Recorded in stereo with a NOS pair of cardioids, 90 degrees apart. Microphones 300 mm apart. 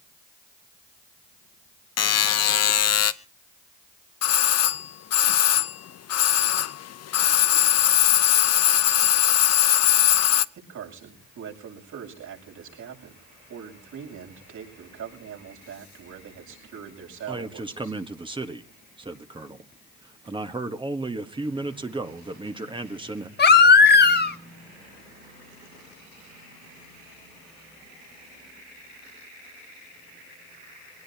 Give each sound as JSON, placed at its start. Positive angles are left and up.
{"t": 2.0, "sound": "a buzzer", "azimuth_deg": 50, "distance_m": 1.0}
{"t": 4.2, "sound": "a doorbell", "azimuth_deg": 50, "distance_m": 0.7}
{"t": 10.6, "sound": "a man speaking", "azimuth_deg": -65, "distance_m": 8.0}
{"t": 17.3, "sound": "a man speaking", "azimuth_deg": -15, "distance_m": 1.4}
{"t": 23.4, "sound": "a baby crying", "azimuth_deg": 30, "distance_m": 1.7}